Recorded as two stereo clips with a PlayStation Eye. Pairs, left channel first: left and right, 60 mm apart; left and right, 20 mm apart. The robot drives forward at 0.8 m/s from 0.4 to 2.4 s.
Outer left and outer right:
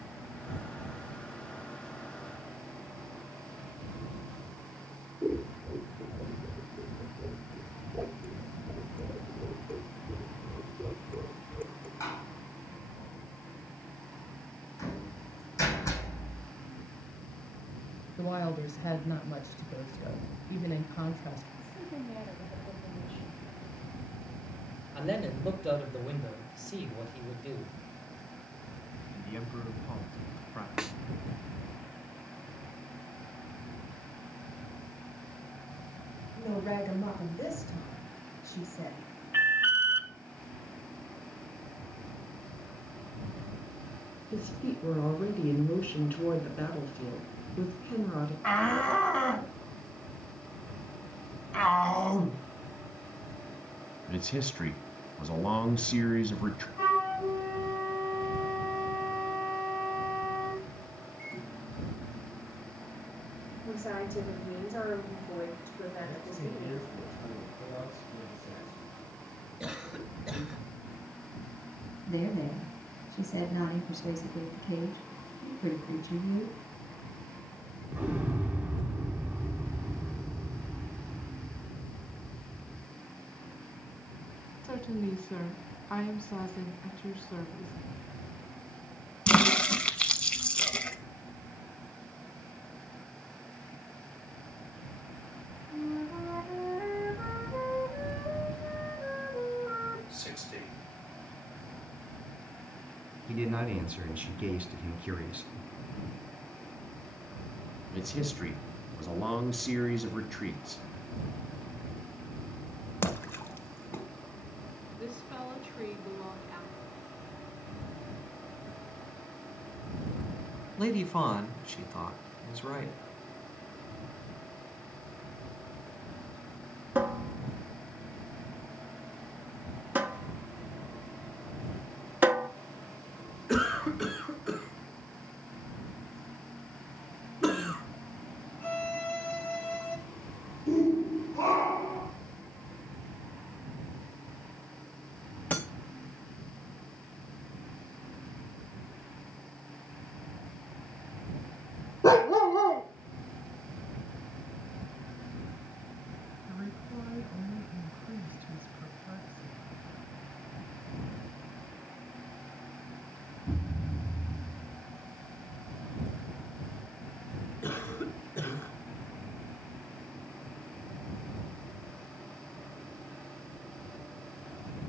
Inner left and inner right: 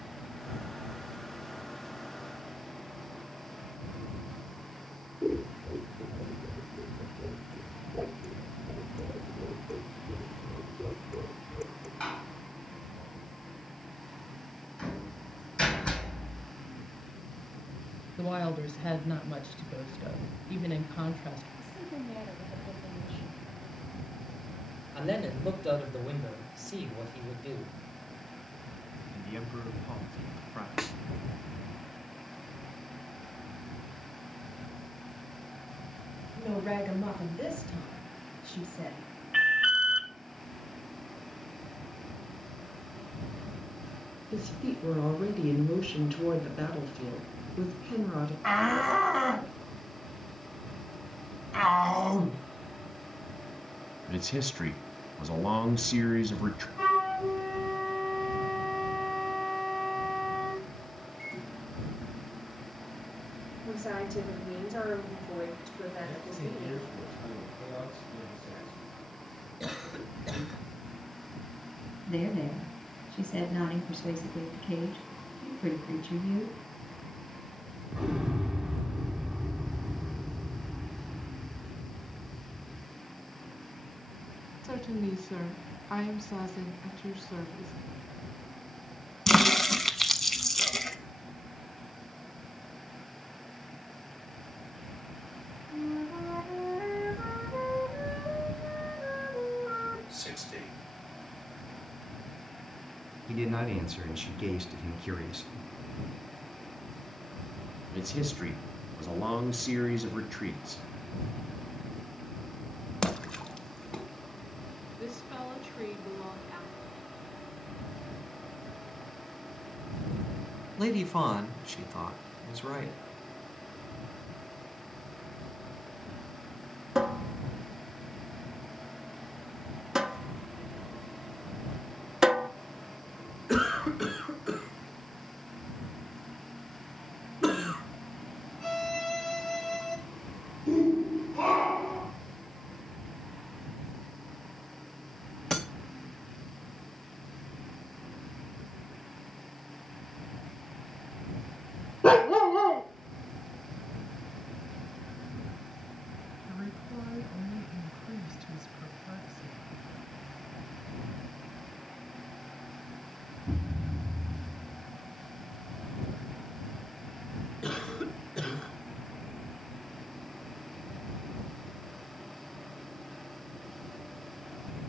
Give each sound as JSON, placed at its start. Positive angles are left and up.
{"t": 5.2, "sound": "scissors", "side_deg": -30, "distance_m": 1.1}
{"t": 12.0, "sound": "a door slam", "side_deg": 55, "distance_m": 5.5}
{"t": 18.2, "sound": "a woman speaking", "side_deg": 60, "distance_m": 1.9}
{"t": 21.6, "sound": "a woman speaking", "side_deg": 20, "distance_m": 5.5}
{"t": 24.9, "sound": "a man speaking", "side_deg": 0, "distance_m": 3.5}
{"t": 29.1, "sound": "a man speaking", "side_deg": 25, "distance_m": 1.2}
{"t": 30.8, "sound": "a snare drum", "side_deg": -10, "distance_m": 0.6}
{"t": 36.4, "sound": "a woman speaking", "side_deg": 60, "distance_m": 3.5}
{"t": 39.3, "sound": "an alarm", "side_deg": -40, "distance_m": 1.1}
{"t": 44.3, "sound": "a woman speaking", "side_deg": 30, "distance_m": 2.0}
{"t": 48.4, "sound": "a shout", "side_deg": 20, "distance_m": 1.6}
{"t": 54.1, "sound": "a man speaking", "side_deg": 20, "distance_m": 1.1}
{"t": 56.8, "sound": "a flute", "side_deg": 40, "distance_m": 6.5}
{"t": 61.2, "sound": "a microwave", "side_deg": 30, "distance_m": 8.0}
{"t": 63.6, "sound": "a woman speaking", "side_deg": 35, "distance_m": 7.0}
{"t": 66.0, "sound": "a man speaking", "side_deg": 60, "distance_m": 3.0}
{"t": 69.6, "sound": "a cough", "side_deg": -10, "distance_m": 2.5}
{"t": 72.1, "sound": "a woman speaking", "side_deg": 70, "distance_m": 3.5}
{"t": 77.9, "sound": "an explosion", "side_deg": -25, "distance_m": 1.1}
{"t": 84.6, "sound": "a woman speaking", "side_deg": 25, "distance_m": 1.4}
{"t": 89.3, "sound": "a crack", "side_deg": 20, "distance_m": 0.7}
{"t": 95.7, "sound": "a flute", "side_deg": 0, "distance_m": 2.0}
{"t": 100.1, "sound": "a man speaking", "side_deg": 10, "distance_m": 6.0}
{"t": 103.3, "sound": "a man speaking", "side_deg": -25, "distance_m": 2.0}
{"t": 107.9, "sound": "a man speaking", "side_deg": 0, "distance_m": 1.1}
{"t": 113.0, "sound": "a splash", "side_deg": 40, "distance_m": 1.1}
{"t": 115.0, "sound": "a woman speaking", "side_deg": -20, "distance_m": 1.4}
{"t": 120.8, "sound": "a man speaking", "side_deg": 20, "distance_m": 1.3}
{"t": 127.0, "sound": "a cupboard door", "side_deg": -30, "distance_m": 0.7}
{"t": 133.5, "sound": "a cough", "side_deg": 0, "distance_m": 2.5}
{"t": 138.6, "sound": "a violin", "side_deg": 30, "distance_m": 4.0}
{"t": 140.7, "sound": "a shout", "side_deg": 50, "distance_m": 5.0}
{"t": 145.5, "sound": "breaking glass", "side_deg": 30, "distance_m": 1.6}
{"t": 152.0, "sound": "a dog barking", "side_deg": 75, "distance_m": 1.5}
{"t": 156.5, "sound": "a woman speaking", "side_deg": -30, "distance_m": 1.4}
{"t": 163.5, "sound": "a thud", "side_deg": 40, "distance_m": 7.0}
{"t": 167.6, "sound": "a cough", "side_deg": 40, "distance_m": 1.9}